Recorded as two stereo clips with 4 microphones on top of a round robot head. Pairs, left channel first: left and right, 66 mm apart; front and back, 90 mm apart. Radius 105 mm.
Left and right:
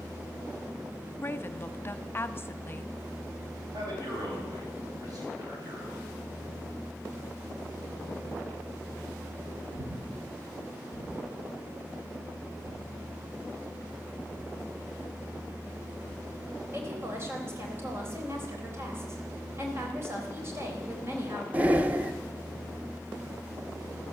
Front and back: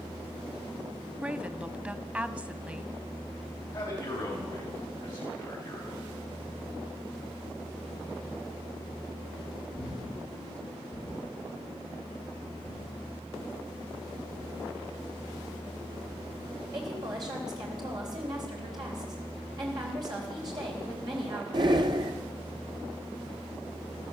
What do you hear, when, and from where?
1.2 s a woman speaking: 115° left, 1.0 m
3.7 s a man speaking: 65° right, 5 m
9.7 s breathing: 100° right, 1.6 m
16.7 s a woman speaking: 140° right, 3.5 m
21.5 s breathing: 155° right, 1.1 m